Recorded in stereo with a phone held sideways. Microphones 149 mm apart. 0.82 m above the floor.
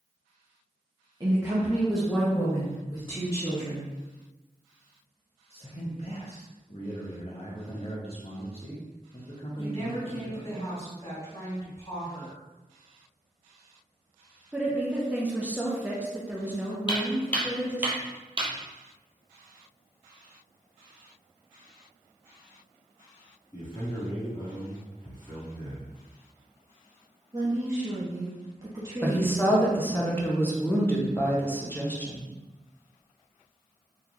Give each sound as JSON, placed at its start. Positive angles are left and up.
{"t": 1.2, "sound": "a woman speaking", "side_deg": -30, "distance_m": 0.8}
{"t": 5.5, "sound": "a man speaking", "side_deg": 45, "distance_m": 0.7}
{"t": 9.6, "sound": "a woman speaking", "side_deg": 40, "distance_m": 1.8}
{"t": 14.5, "sound": "a woman speaking", "side_deg": -10, "distance_m": 0.5}
{"t": 16.9, "sound": "footsteps", "side_deg": 30, "distance_m": 0.9}
{"t": 23.5, "sound": "a man speaking", "side_deg": 35, "distance_m": 1.6}
{"t": 27.3, "sound": "a woman speaking", "side_deg": -20, "distance_m": 1.0}
{"t": 29.0, "sound": "a woman speaking", "side_deg": 15, "distance_m": 0.6}